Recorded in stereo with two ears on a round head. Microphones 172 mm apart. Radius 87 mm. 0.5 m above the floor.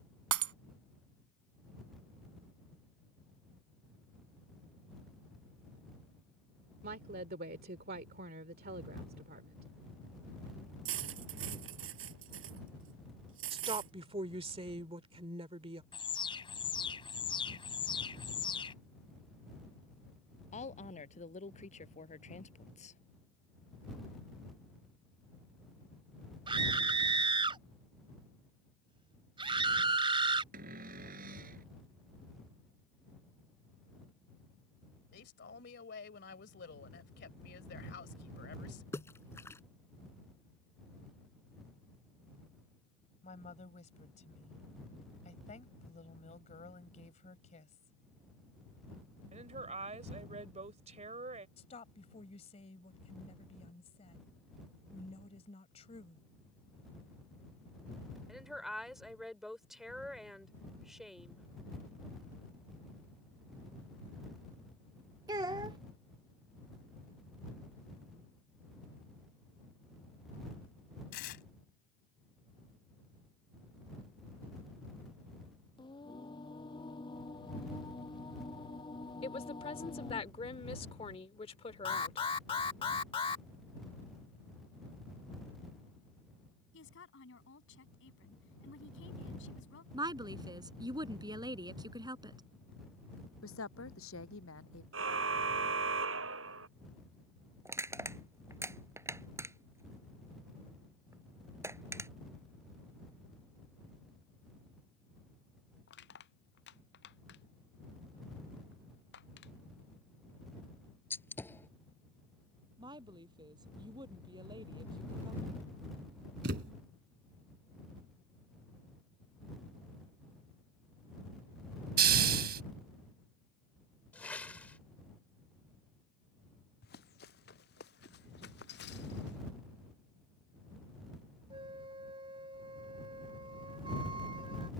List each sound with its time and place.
0.3 s breaking glass: 80° right
6.8 s a woman speaking: 50° right (ahead or behind)
10.8 s cutlery clinking: 80° right
13.5 s a woman speaking: 30° right (ahead or behind)
15.9 s an alarm: 25° left (ahead or behind)
20.5 s a woman speaking: 40° left (ahead or behind)
26.5 s a scream: 30° right (ahead or behind)
30.5 s a cupboard door: 50° right (ahead or behind)
35.1 s a man speaking: 55° left (ahead or behind)
38.9 s a splash: 15° left (ahead or behind)
43.2 s a woman speaking: 35° left (ahead or behind)
49.3 s a woman speaking: 35° right (ahead or behind)
51.6 s a woman speaking: 30° left (ahead or behind)
58.3 s a woman speaking: centre (ahead or behind)
65.3 s a child speaking: 20° right (ahead or behind)
71.1 s tearing paper: 55° left (ahead or behind)
75.8 s singing: 25° left (ahead or behind)
79.2 s a woman speaking: 30° left (ahead or behind)
81.8 s an alarm: 25° left (ahead or behind)
86.7 s a woman speaking: 75° left (ahead or behind)
89.9 s a woman speaking: 20° right (ahead or behind)
93.4 s a woman speaking: 75° left (ahead or behind)
94.9 s a car horn: 80° right
97.7 s crushing: 15° right (ahead or behind)
105.9 s crushing: 65° left (ahead or behind)
111.1 s a gunshot: 10° left (ahead or behind)
112.8 s a woman speaking: 20° right (ahead or behind)
116.4 s a thud: 55° right (ahead or behind)
122.0 s a hiss: 55° right (ahead or behind)
124.1 s a whoosh: 10° left (ahead or behind)
126.8 s running footsteps: 50° left (ahead or behind); by 129.4 s 55° left (ahead or behind)
131.5 s a flute: 25° right (ahead or behind)